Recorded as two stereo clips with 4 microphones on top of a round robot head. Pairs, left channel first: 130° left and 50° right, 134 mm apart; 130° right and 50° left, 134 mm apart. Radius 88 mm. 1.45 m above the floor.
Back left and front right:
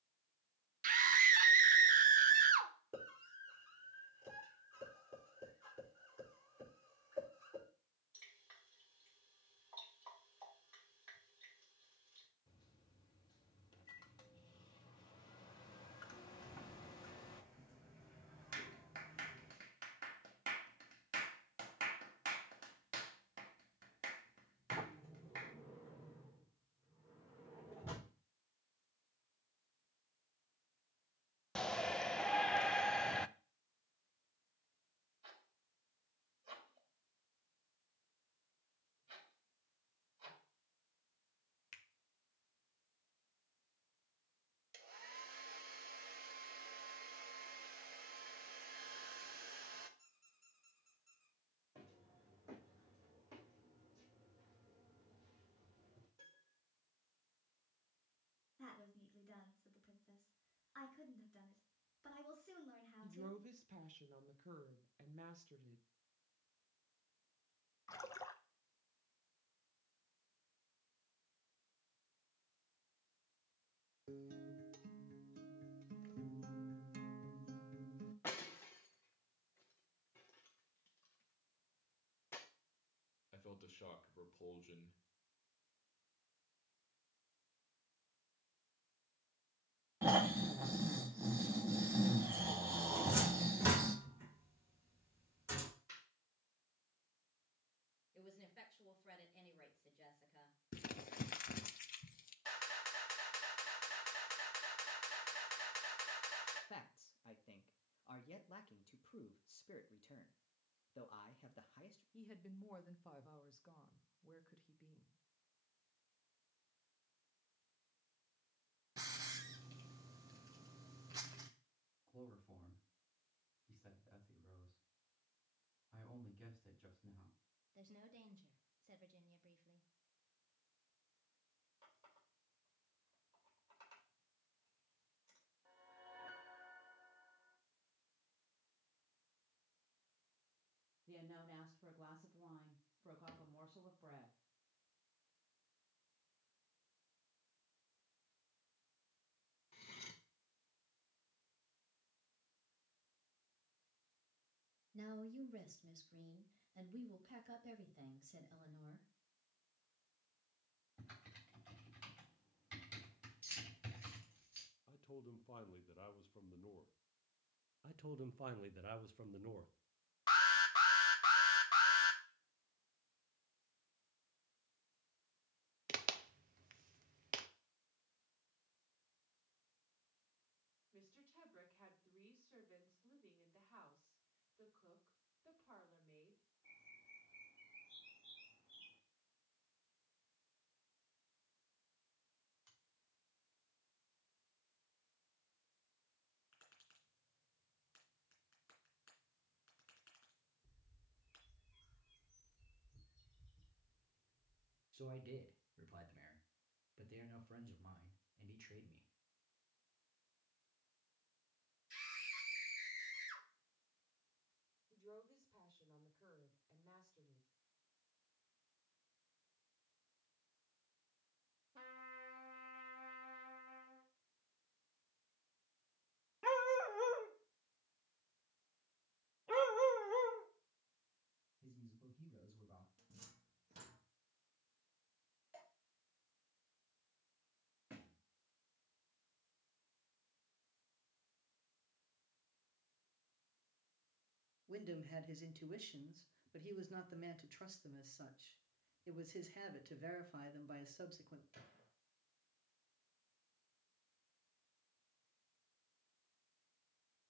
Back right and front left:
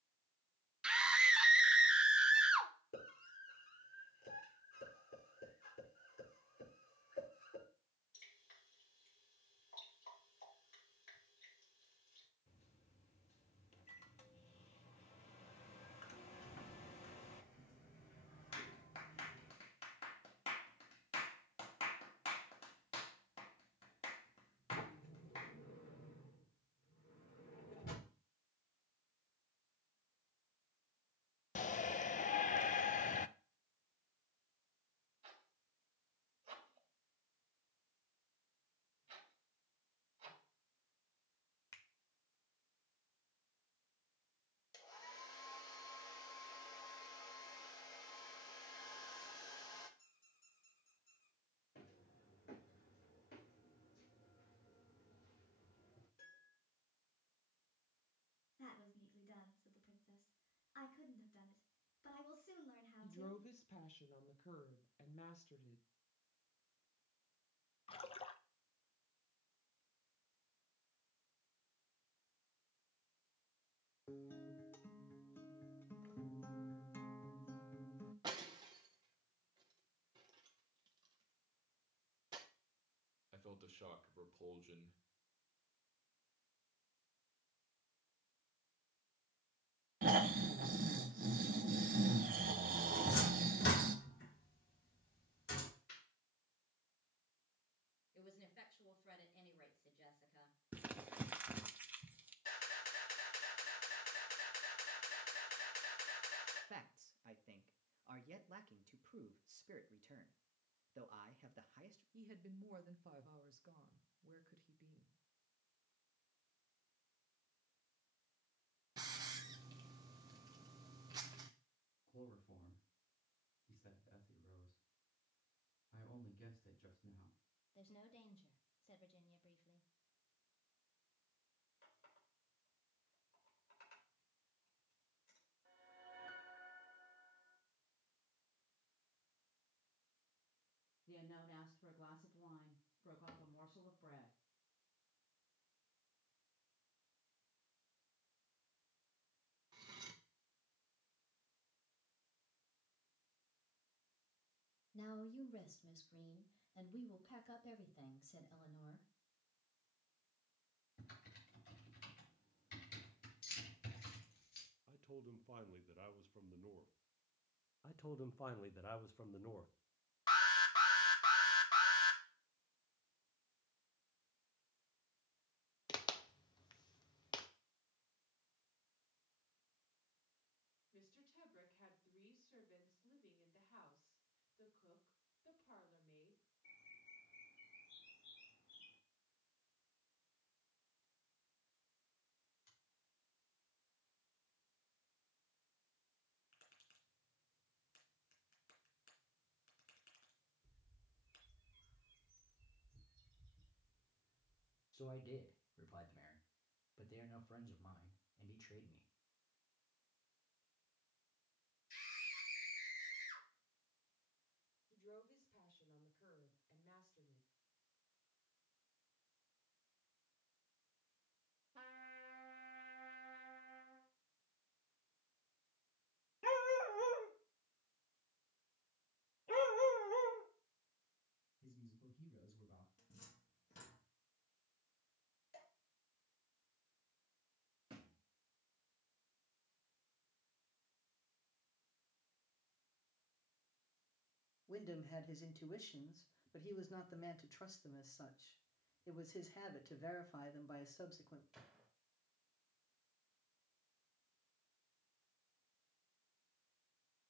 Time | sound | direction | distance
0.8 | a scream | 35° right | 0.6 m
2.9 | a scream | 125° right | 5 m
8.1 | dripping | 130° right | 5.5 m
12.5 | a microwave | 170° right | 0.9 m
16.4 | a sliding door | 145° right | 3 m
18.5 | a clap | 80° right | 1.6 m
24.7 | a sliding door | 125° right | 5 m
31.6 | a shout | 145° right | 0.5 m
35.2 | a zipper | 5° left | 2.0 m
41.7 | a finger snap | 160° left | 1.0 m
44.7 | a hair dryer | 65° right | 1.0 m
50.0 | a squeak | 140° right | 3 m
51.8 | footsteps | 120° right | 5 m
56.2 | a piano | 115° right | 3.5 m
58.6 | a woman speaking | 145° right | 3.5 m
63.0 | a woman speaking | 85° right | 1.0 m
67.9 | a splash | 170° right | 0.6 m
74.1 | a guitar | 55° right | 0.6 m
78.2 | breaking glass | 70° left | 0.5 m
83.3 | a man speaking | 90° left | 1.2 m
90.0 | snoring | 20° left | 0.8 m
93.0 | a cupboard door | 125° right | 2 m
95.9 | laughter | 120° right | 3 m
98.1 | a woman speaking | 140° right | 5.5 m
100.7 | crumpling | 130° left | 0.6 m
102.5 | a camera shutter | 145° right | 3 m
106.7 | a man speaking | 80° left | 1.0 m
112.1 | a woman speaking | 45° left | 1.0 m
119.0 | a hiss | straight ahead | 0.5 m
122.1 | a man speaking | 135° right | 4.5 m
127.8 | a woman speaking | 80° right | 1.3 m
131.8 | a running tap | 110° right | 3.5 m
135.7 | a whoosh | 25° left | 1.3 m
141.1 | a woman speaking | 120° right | 1.7 m
143.3 | a cupboard door | 55° right | 1.1 m
149.7 | cutlery clinking | 95° left | 0.6 m
154.9 | a woman speaking | 80° right | 1.9 m
161.0 | typing on a keyboard | 135° right | 4.5 m
163.4 | keys jangling | 125° right | 2.5 m
164.9 | a man speaking | 80° left | 0.8 m
167.8 | a man speaking | 60° right | 0.8 m
170.3 | an alarm | straight behind | 0.7 m
175.9 | a crack | 70° right | 0.6 m
180.9 | a woman speaking | 130° right | 5.5 m
186.6 | a bird | 115° right | 3 m
192.7 | a finger snap | 140° right | 5 m
196.5 | tapping | 155° right | 2.5 m
200.6 | a bird | 30° left | 1.5 m
204.9 | a man speaking | 65° right | 1.4 m
211.9 | a scream | 135° right | 3.5 m
214.9 | a woman speaking | 115° right | 6 m
221.8 | a trumpet | straight ahead | 1.2 m
226.4 | a dog barking | 130° right | 1.0 m
231.6 | a man speaking | 130° right | 6 m
233.0 | a cupboard door | 90° right | 1.4 m
235.5 | dripping | 130° right | 2.5 m
237.9 | a thud | 15° left | 1.0 m
244.7 | a man speaking | 60° right | 1.3 m
251.5 | a gunshot | 35° right | 1.7 m